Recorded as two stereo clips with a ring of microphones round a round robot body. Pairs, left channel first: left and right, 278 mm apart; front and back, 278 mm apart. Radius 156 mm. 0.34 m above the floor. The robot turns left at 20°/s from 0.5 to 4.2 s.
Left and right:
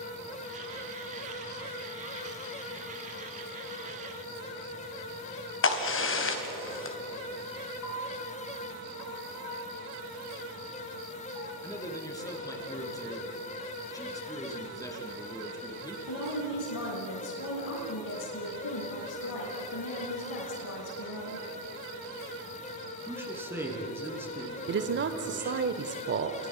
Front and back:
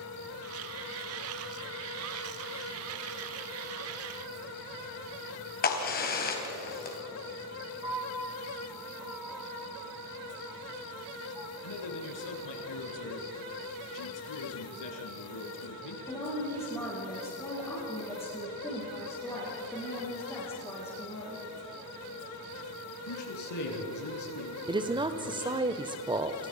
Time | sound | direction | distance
5.6 | a crack | 55° left | 3 m
7.8 | a piano | 105° left | 5.5 m
11.6 | a man speaking | 15° left | 5 m
16.1 | a woman speaking | 80° left | 9 m
23.1 | a man speaking | 10° right | 5.5 m
24.7 | a woman speaking | 115° right | 1.1 m